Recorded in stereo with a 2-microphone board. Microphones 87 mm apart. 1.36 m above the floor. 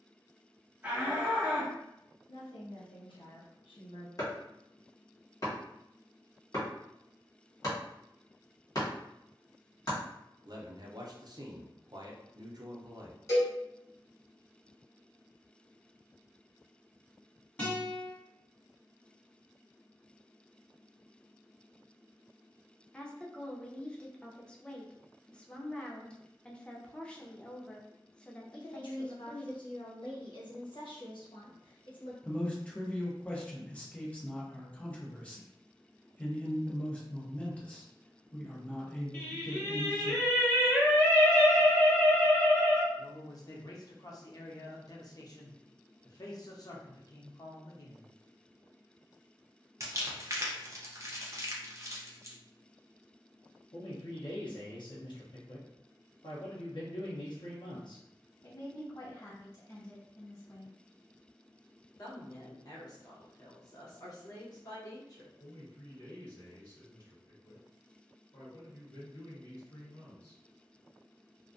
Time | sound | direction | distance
0.8 | a shout | 20° right (ahead or behind) | 1.2 m
2.3 | a woman speaking | 80° left | 0.9 m
4.2 | chopping | 45° left (ahead or behind) | 1.3 m
10.4 | a man speaking | 50° right (ahead or behind) | 0.6 m
13.3 | a cowbell | 35° left (ahead or behind) | 1.3 m
17.6 | a guitar | 15° left (ahead or behind) | 1.6 m
22.9 | a woman speaking | 10° left (ahead or behind) | 0.5 m
28.5 | a woman speaking | 65° left (ahead or behind) | 0.9 m
32.2 | a man speaking | 15° left (ahead or behind) | 0.8 m
39.1 | singing | 20° left (ahead or behind) | 0.9 m
43.0 | a man speaking | 45° left (ahead or behind) | 0.6 m
49.8 | crumpling | 35° right (ahead or behind) | 0.6 m
53.7 | a man speaking | 65° left (ahead or behind) | 0.6 m
58.4 | a woman speaking | 50° left (ahead or behind) | 1.1 m
62.0 | a woman speaking | 45° left (ahead or behind) | 1.1 m
65.4 | a man speaking | 50° left (ahead or behind) | 1.1 m